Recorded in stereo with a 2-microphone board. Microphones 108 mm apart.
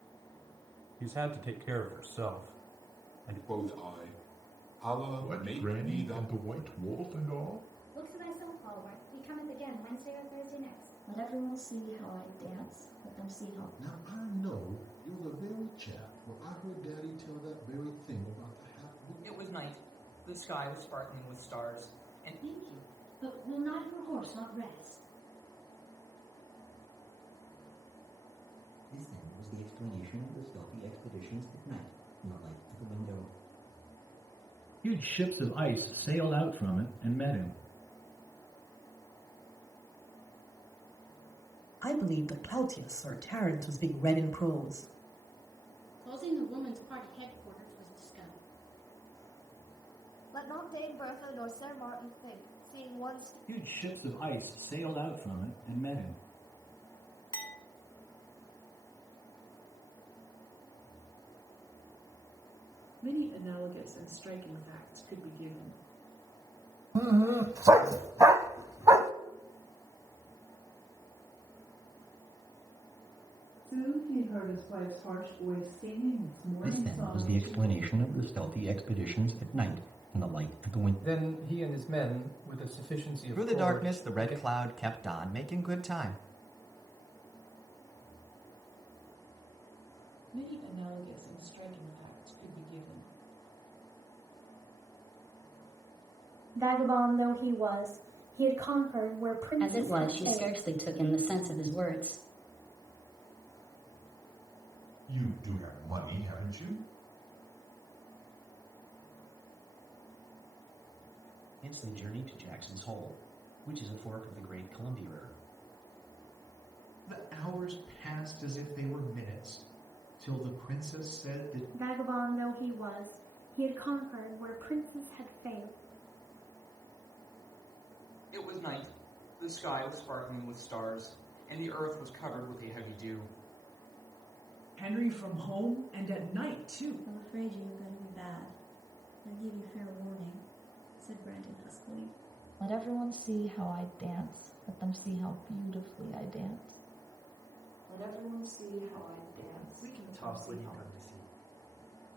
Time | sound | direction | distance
1.0 | a man speaking | 25° right (ahead or behind) | 1.2 m
3.5 | a man speaking | centre (ahead or behind) | 1.8 m
5.2 | a man speaking | 10° right (ahead or behind) | 1.1 m
7.9 | a woman speaking | 25° left (ahead or behind) | 3.5 m
11.1 | a woman speaking | 30° left (ahead or behind) | 4 m
13.8 | a man speaking | 35° left (ahead or behind) | 3 m
19.2 | a man speaking | 25° left (ahead or behind) | 1.4 m
22.4 | a woman speaking | 10° left (ahead or behind) | 4.5 m
28.9 | a man speaking | centre (ahead or behind) | 2.5 m
34.8 | a man speaking | 15° left (ahead or behind) | 1.1 m
41.8 | a woman speaking | 30° left (ahead or behind) | 1.0 m
46.0 | a woman speaking | 5° right (ahead or behind) | 3.5 m
50.3 | a woman speaking | 45° left (ahead or behind) | 1.3 m
53.5 | a man speaking | 25° left (ahead or behind) | 1.3 m
57.3 | a clink | 40° left (ahead or behind) | 1.1 m
63.0 | a woman speaking | 25° right (ahead or behind) | 2.5 m
67.0 | a dog barking | 35° right (ahead or behind) | 0.6 m
73.7 | a woman speaking | 15° left (ahead or behind) | 3.5 m
76.6 | a man speaking | 10° right (ahead or behind) | 1.0 m
81.0 | a man speaking | 15° left (ahead or behind) | 1.1 m
83.3 | a man speaking | 5° left (ahead or behind) | 0.9 m
90.3 | a woman speaking | 45° right (ahead or behind) | 2 m
96.5 | a woman speaking | 30° right (ahead or behind) | 1.0 m
99.6 | a woman speaking | 10° left (ahead or behind) | 1.3 m
105.1 | a man speaking | 35° right (ahead or behind) | 2.5 m
111.6 | a man speaking | 10° right (ahead or behind) | 1.6 m
117.1 | a man speaking | 5° left (ahead or behind) | 2.5 m
121.7 | a woman speaking | 20° right (ahead or behind) | 2.5 m
128.3 | a man speaking | 35° left (ahead or behind) | 1.8 m
134.8 | a woman speaking | 5° right (ahead or behind) | 3 m
137.1 | a woman speaking | centre (ahead or behind) | 3.5 m
142.6 | a woman speaking | 10° left (ahead or behind) | 1.2 m
147.9 | a woman speaking | 20° right (ahead or behind) | 3 m
149.8 | a man speaking | 25° left (ahead or behind) | 3 m